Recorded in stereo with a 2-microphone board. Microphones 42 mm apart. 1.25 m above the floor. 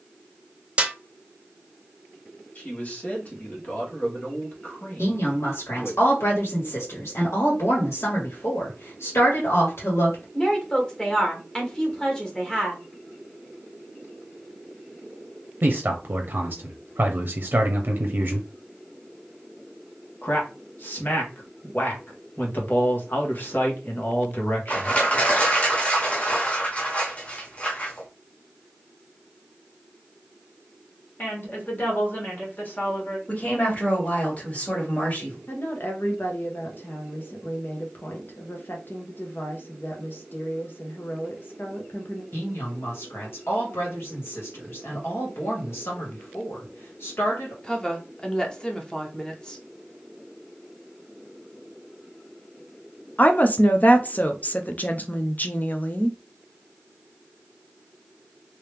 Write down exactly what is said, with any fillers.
She was said to be the daughter of an old crane. Being young muskrats, all brothers and sisters, and all born the summer before, started off to look. Married folks they are, and few pleasures they have. Please stop, Lord Coniston, cried Lucy, starting up in confusion. Crack, smack, whack went the balls out of sight in all directions. And as the devils emitted the Soliver. We came after a while to a sort of marshy. Had not everybody about town recently made a point of affecting the device of that mysterious and heroic Scarlet Pimpernel? Being young muskrats, all brothers and sisters, and all born the summer before, started. Cover and let's simmer five minutes. I must know that soap, said the gentleman genially.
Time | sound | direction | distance
0.8 | a snare drum | 30° right (ahead or behind) | 0.6 m
2.5 | a man speaking | 40° left (ahead or behind) | 1.5 m
5.0 | a woman speaking | 90° left | 1.8 m
10.3 | a woman speaking | 20° left (ahead or behind) | 1.3 m
15.6 | a man speaking | 45° right (ahead or behind) | 0.6 m
20.2 | a man speaking | 50° left (ahead or behind) | 1.3 m
24.7 | crushing | 30° left (ahead or behind) | 1.0 m
31.2 | a woman speaking | 50° left (ahead or behind) | 1.5 m
33.3 | a woman speaking | 35° left (ahead or behind) | 2 m
35.5 | a woman speaking | 55° left (ahead or behind) | 1.0 m
42.3 | a woman speaking | 75° left (ahead or behind) | 1.9 m
47.6 | a woman speaking | 20° left (ahead or behind) | 0.9 m
53.2 | a woman speaking | 40° left (ahead or behind) | 0.5 m